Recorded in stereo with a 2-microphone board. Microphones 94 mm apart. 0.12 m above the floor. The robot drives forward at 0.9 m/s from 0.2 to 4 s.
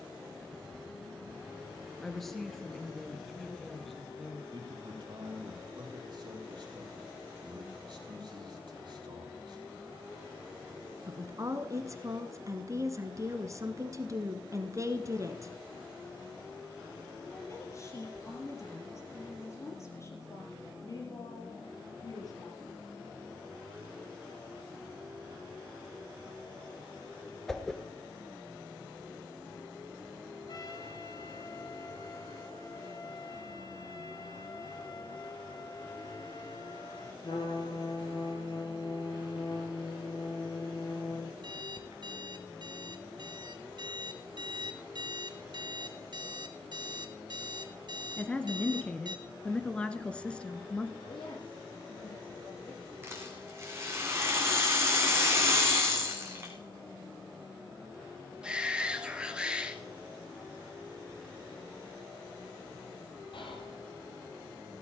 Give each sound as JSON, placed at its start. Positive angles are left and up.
{"t": 2.0, "sound": "a woman speaking", "side_deg": 0, "distance_m": 2.0}
{"t": 4.5, "sound": "a man speaking", "side_deg": -60, "distance_m": 4.0}
{"t": 11.1, "sound": "a woman speaking", "side_deg": -35, "distance_m": 1.5}
{"t": 17.2, "sound": "a woman speaking", "side_deg": 35, "distance_m": 2.5}
{"t": 20.8, "sound": "a woman speaking", "side_deg": 45, "distance_m": 3.5}
{"t": 27.5, "sound": "a whoosh", "side_deg": 5, "distance_m": 0.9}
{"t": 30.5, "sound": "a trumpet", "side_deg": 45, "distance_m": 1.1}
{"t": 37.2, "sound": "a trumpet", "side_deg": 55, "distance_m": 2.5}
{"t": 41.4, "sound": "an alarm clock", "side_deg": -55, "distance_m": 1.1}
{"t": 48.2, "sound": "a woman speaking", "side_deg": 10, "distance_m": 1.3}
{"t": 51.0, "sound": "a woman speaking", "side_deg": 65, "distance_m": 6.0}
{"t": 53.0, "sound": "a rattle", "side_deg": -30, "distance_m": 3.5}
{"t": 58.4, "sound": "a shout", "side_deg": -10, "distance_m": 2.5}
{"t": 63.3, "sound": "whispering", "side_deg": 70, "distance_m": 4.0}